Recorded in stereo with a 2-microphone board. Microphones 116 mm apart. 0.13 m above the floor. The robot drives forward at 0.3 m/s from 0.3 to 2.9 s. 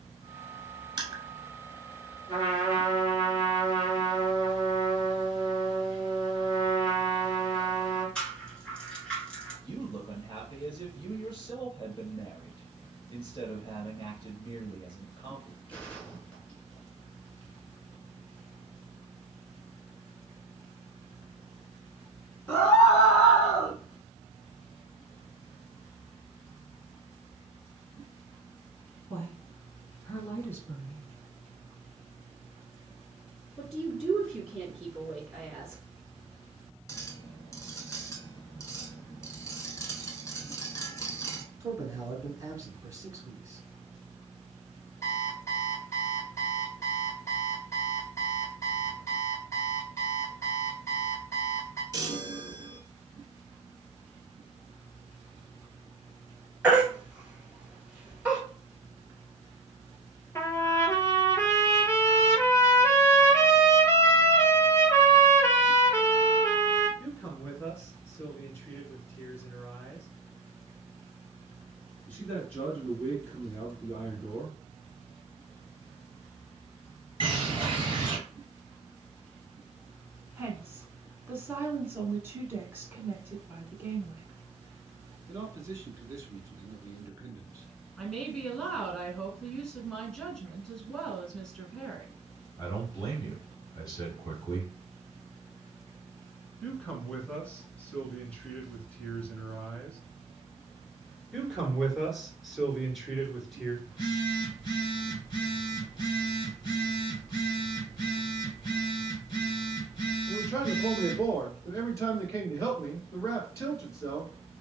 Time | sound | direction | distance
1.0 | crushing | 35° right (ahead or behind) | 1.3 m
2.3 | a trumpet | 40° left (ahead or behind) | 1.8 m
8.2 | a rattle | 10° left (ahead or behind) | 1.4 m
9.6 | a man speaking | 35° left (ahead or behind) | 1.4 m
15.7 | a gunshot | 10° left (ahead or behind) | 2 m
22.5 | a scream | 15° left (ahead or behind) | 1.2 m
29.1 | a woman speaking | 20° left (ahead or behind) | 1.1 m
33.6 | a woman speaking | 5° right (ahead or behind) | 1.5 m
36.9 | a clink | 25° left (ahead or behind) | 0.7 m
41.6 | a man speaking | 25° right (ahead or behind) | 1.2 m
45.0 | an alarm clock | 25° left (ahead or behind) | 1.2 m
51.9 | a chime | 30° right (ahead or behind) | 0.9 m
56.6 | a baby crying | 15° right (ahead or behind) | 1.5 m
60.4 | a trumpet | 25° left (ahead or behind) | 0.7 m
67.0 | a man speaking | 20° left (ahead or behind) | 1.7 m
72.1 | a man speaking | 10° left (ahead or behind) | 1.8 m
77.2 | a bird | 40° left (ahead or behind) | 2 m
80.4 | a woman speaking | 20° right (ahead or behind) | 1.1 m
85.3 | a man speaking | 25° right (ahead or behind) | 1.1 m
88.0 | a woman speaking | 5° left (ahead or behind) | 1.2 m
92.6 | a man speaking | 35° left (ahead or behind) | 2 m
96.6 | a man speaking | 10° left (ahead or behind) | 1.1 m
101.3 | a man speaking | centre (ahead or behind) | 1.6 m
103.8 | a phone buzzing | 35° left (ahead or behind) | 2.5 m
110.3 | a man speaking | 25° left (ahead or behind) | 1.9 m